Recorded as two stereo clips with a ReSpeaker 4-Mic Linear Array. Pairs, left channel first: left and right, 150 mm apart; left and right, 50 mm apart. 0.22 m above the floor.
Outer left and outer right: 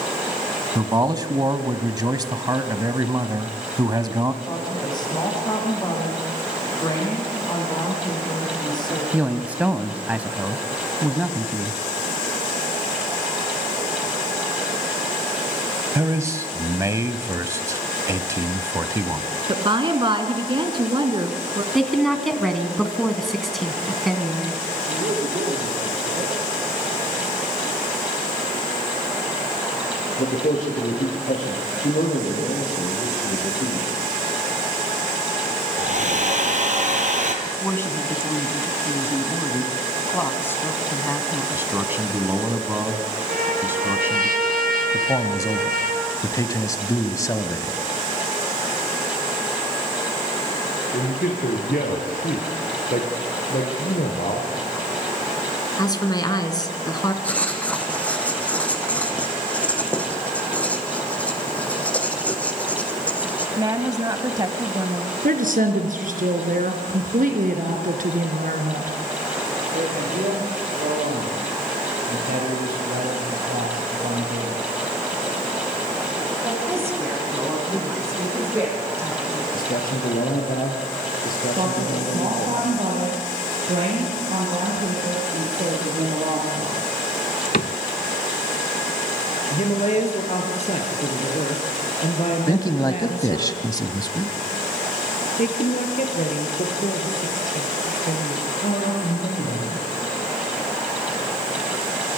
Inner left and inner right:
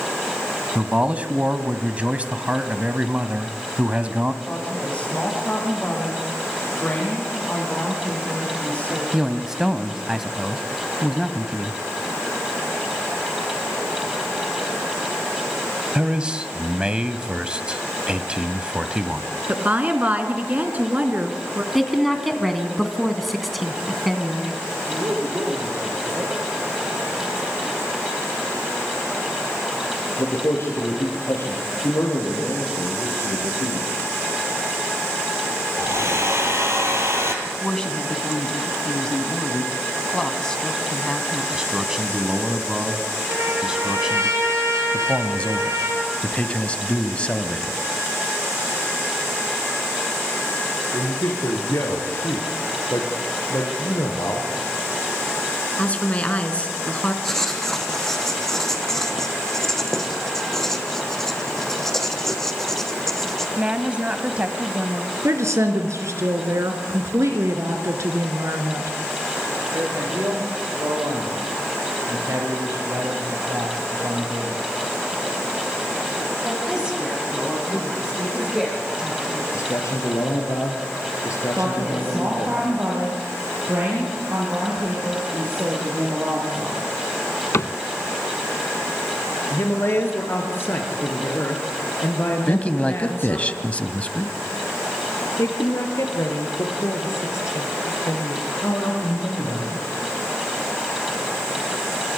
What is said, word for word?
To abolish war would rejoice the heart of every mother who has gone. Healing stones, I suppose, was nothing to you. Paris, May first, eighteen forty-one. But by and by he began to wonder if they could not get ready before the sixteenth of February. Worship had begun to things in order. Clocks struck to half past. Destruction below and above. Destruction. The poem was over. The patroness duly celebrated. As for my eyes, the heart. Man has not protected women. Their descendants are still there, completely adapted to the environment. Discussion below and above. Discussion of a small cotton bottle, drained on brown paper, and sold within the law. The Himalayas were out of sight because of the earth. Drinking like a fish, Missus Whisper. Taking like a day before the sixteenth.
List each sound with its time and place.
0.8 s a man speaking: 25° right (ahead or behind), 1.3 m
4.4 s a woman speaking: 30° left (ahead or behind), 8.5 m
9.1 s a man speaking: 10° right (ahead or behind), 1.0 m
15.9 s a man speaking: 20° right (ahead or behind), 1.0 m
19.5 s a woman speaking: 35° right (ahead or behind), 2 m
21.7 s a woman speaking: centre (ahead or behind), 2.5 m
24.9 s a man speaking: 60° right (ahead or behind), 6 m
30.2 s a man speaking: 60° left (ahead or behind), 6 m
35.8 s a hair dryer: 55° right (ahead or behind), 3 m
37.5 s a woman speaking: 15° left (ahead or behind), 1.8 m
41.5 s a man speaking: 15° right (ahead or behind), 1.9 m
43.3 s a trumpet: 75° right (ahead or behind), 4 m
44.9 s a man speaking: 25° left (ahead or behind), 1.2 m
50.9 s a man speaking: 70° left (ahead or behind), 3.5 m
55.8 s a woman speaking: 25° left (ahead or behind), 2.5 m
57.2 s writing: 10° left (ahead or behind), 2.5 m
63.6 s a woman speaking: 25° right (ahead or behind), 1.1 m
65.2 s a woman speaking: 70° right (ahead or behind), 3.5 m
69.7 s a man speaking: 75° right (ahead or behind), 6.5 m
76.4 s a woman speaking: 15° right (ahead or behind), 10 m
79.5 s a man speaking: 75° left (ahead or behind), 4 m
81.5 s a woman speaking: 50° right (ahead or behind), 6.5 m
87.5 s a cupboard door: 65° left (ahead or behind), 0.6 m
89.5 s a man speaking: 50° left (ahead or behind), 4 m
92.5 s a man speaking: 25° left (ahead or behind), 1.1 m
95.4 s a woman speaking: 65° left (ahead or behind), 4.5 m
98.5 s a man speaking: 65° left (ahead or behind), 6.5 m